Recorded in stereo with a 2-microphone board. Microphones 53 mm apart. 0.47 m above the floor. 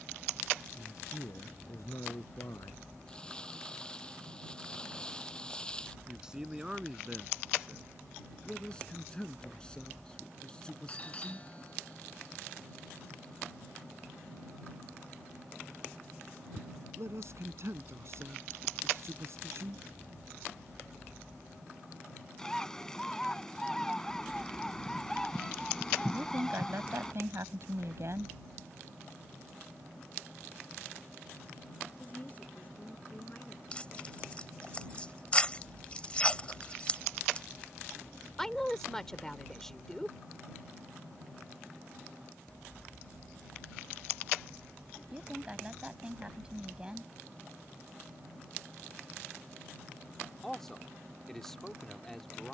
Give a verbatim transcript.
And here is my reply. You've seen the armies then, I said. Let us content ourselves with this superstition. Let us content ourselves with this superstition. You think I'd let that thing happen to me again? I know as much about it as you do. You think I'd let that thing happen to me again? Also, it is spoken of as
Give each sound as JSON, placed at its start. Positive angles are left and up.
{"t": 0.8, "sound": "a man speaking", "side_deg": 80}
{"t": 3.1, "sound": "crumpling", "side_deg": 20}
{"t": 6.1, "sound": "a man speaking", "side_deg": -10}
{"t": 8.4, "sound": "a man speaking", "side_deg": 20}
{"t": 10.9, "sound": "a doorbell", "side_deg": 25}
{"t": 17.0, "sound": "a man speaking", "side_deg": -60}
{"t": 22.4, "sound": "a bird", "side_deg": 15}
{"t": 26.1, "sound": "a woman speaking", "side_deg": -60}
{"t": 32.0, "sound": "a woman speaking", "side_deg": 30}
{"t": 33.7, "sound": "tearing paper", "side_deg": 20}
{"t": 38.4, "sound": "a woman speaking", "side_deg": 10}
{"t": 45.1, "sound": "a woman speaking", "side_deg": -20}
{"t": 50.4, "sound": "a man speaking", "side_deg": 10}